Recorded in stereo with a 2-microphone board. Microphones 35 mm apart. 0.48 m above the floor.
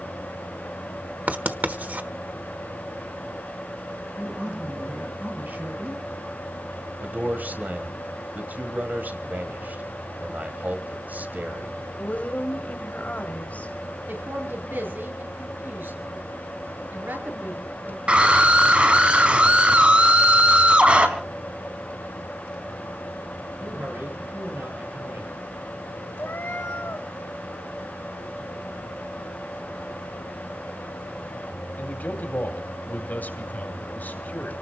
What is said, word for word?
The door slammed. The two runners had vanished, and I halted, staring. Was it only in her eyes? They formed a busy, confused, and rapidly. You hurry. You will not be coming. And the guilt of all would thus become the security.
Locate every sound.
1.3 s writing: 55° right (ahead or behind), 1.1 m
4.2 s a man speaking: 50° right (ahead or behind), 9 m
7.0 s a man speaking: 55° right (ahead or behind), 2.5 m
12.0 s a woman speaking: 50° left (ahead or behind), 3 m
14.1 s a man speaking: 75° right (ahead or behind), 7.5 m
18.1 s a scream: 35° right (ahead or behind), 4.5 m
23.6 s a man speaking: 85° right, 9.5 m
26.2 s a cat meowing: 75° left (ahead or behind), 1.2 m
31.8 s a man speaking: 55° left (ahead or behind), 3.5 m